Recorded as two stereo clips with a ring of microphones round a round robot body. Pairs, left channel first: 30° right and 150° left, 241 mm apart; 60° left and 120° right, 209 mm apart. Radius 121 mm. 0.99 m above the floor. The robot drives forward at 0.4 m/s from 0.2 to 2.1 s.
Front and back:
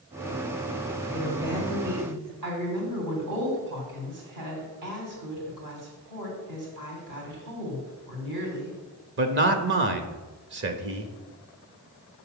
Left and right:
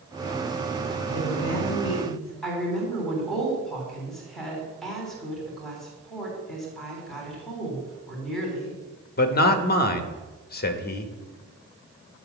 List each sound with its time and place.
1.1 s a woman speaking: 75° left, 4.5 m; by 2.3 s 80° left, 4 m
2.4 s a woman speaking: 150° left, 3.5 m
9.2 s a man speaking: 105° left, 1.1 m